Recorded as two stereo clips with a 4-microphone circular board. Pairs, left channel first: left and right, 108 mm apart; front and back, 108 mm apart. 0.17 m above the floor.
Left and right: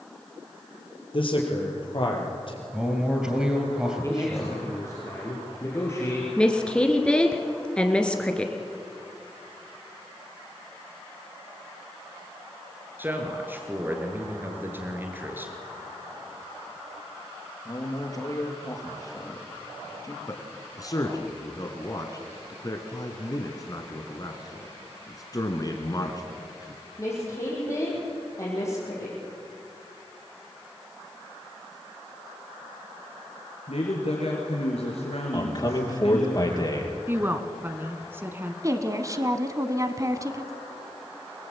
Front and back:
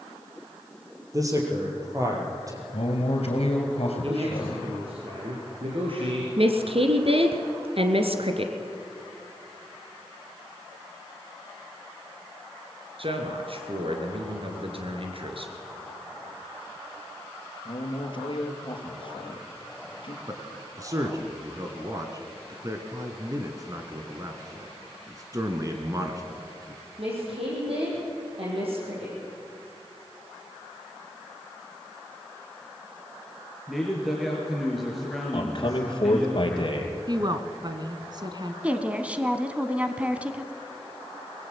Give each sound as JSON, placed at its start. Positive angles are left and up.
{"t": 1.1, "sound": "a man speaking", "azimuth_deg": 125, "distance_m": 4.5}
{"t": 2.7, "sound": "a man speaking", "azimuth_deg": -5, "distance_m": 3.0}
{"t": 4.0, "sound": "a man speaking", "azimuth_deg": 150, "distance_m": 4.0}
{"t": 6.4, "sound": "a woman speaking", "azimuth_deg": 170, "distance_m": 2.0}
{"t": 13.0, "sound": "a man speaking", "azimuth_deg": -160, "distance_m": 3.0}
{"t": 17.6, "sound": "a man speaking", "azimuth_deg": 35, "distance_m": 3.5}
{"t": 20.3, "sound": "a man speaking", "azimuth_deg": 135, "distance_m": 1.8}
{"t": 27.0, "sound": "a woman speaking", "azimuth_deg": 150, "distance_m": 7.5}
{"t": 33.7, "sound": "a man speaking", "azimuth_deg": 90, "distance_m": 3.5}
{"t": 35.3, "sound": "a man speaking", "azimuth_deg": 40, "distance_m": 3.5}
{"t": 37.1, "sound": "a woman speaking", "azimuth_deg": -155, "distance_m": 1.5}
{"t": 38.6, "sound": "a woman speaking", "azimuth_deg": -110, "distance_m": 1.1}